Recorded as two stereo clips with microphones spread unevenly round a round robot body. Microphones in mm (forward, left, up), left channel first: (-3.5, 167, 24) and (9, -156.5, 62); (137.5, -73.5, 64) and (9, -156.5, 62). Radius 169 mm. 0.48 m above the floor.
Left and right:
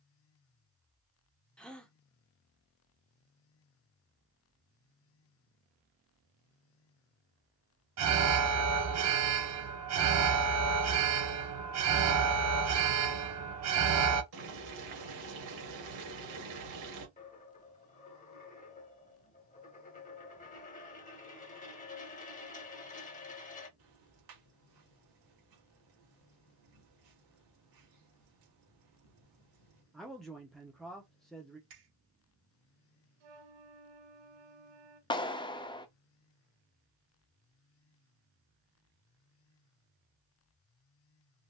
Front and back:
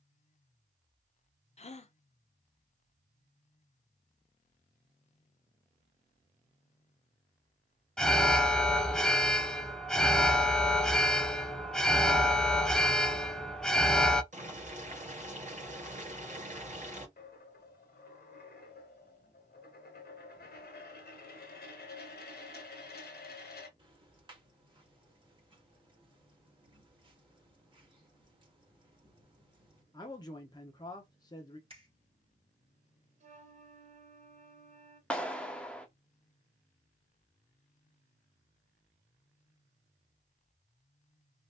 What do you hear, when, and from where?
1.6 s a gasp: 15° left, 0.7 m
8.0 s an alarm: 55° right, 1.0 m
14.3 s boiling: 115° right, 2.5 m
17.2 s a dropped coin: 25° left, 1.5 m
23.8 s ticking: 95° right, 2.5 m
29.9 s a man speaking: 20° left, 0.9 m
31.7 s a finger snap: 95° right, 3 m
33.2 s a flute: 110° right, 2 m
35.1 s a clap: 105° left, 0.7 m